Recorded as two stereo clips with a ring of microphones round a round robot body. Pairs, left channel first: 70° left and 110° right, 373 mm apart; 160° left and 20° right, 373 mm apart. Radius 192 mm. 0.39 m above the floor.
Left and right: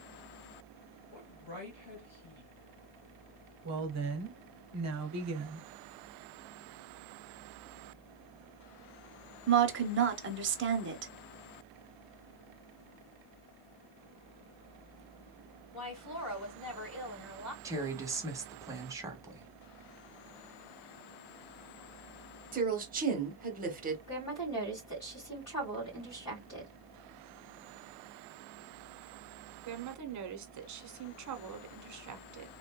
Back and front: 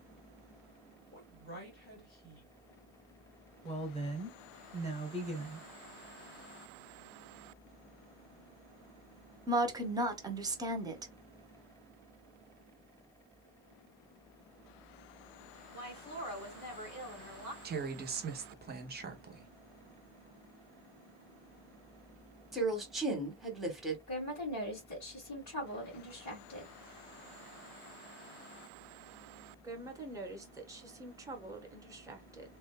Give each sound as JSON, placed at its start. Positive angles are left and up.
{"t": 1.1, "sound": "a woman speaking", "azimuth_deg": 100, "distance_m": 3.0}
{"t": 3.6, "sound": "a woman speaking", "azimuth_deg": -135, "distance_m": 1.0}
{"t": 9.5, "sound": "a woman speaking", "azimuth_deg": -95, "distance_m": 0.8}
{"t": 15.7, "sound": "a woman speaking", "azimuth_deg": 120, "distance_m": 2.0}
{"t": 17.6, "sound": "a woman speaking", "azimuth_deg": -40, "distance_m": 0.9}
{"t": 22.5, "sound": "a woman speaking", "azimuth_deg": -110, "distance_m": 1.2}
{"t": 24.1, "sound": "a woman speaking", "azimuth_deg": 115, "distance_m": 2.5}
{"t": 29.6, "sound": "a woman speaking", "azimuth_deg": -100, "distance_m": 1.0}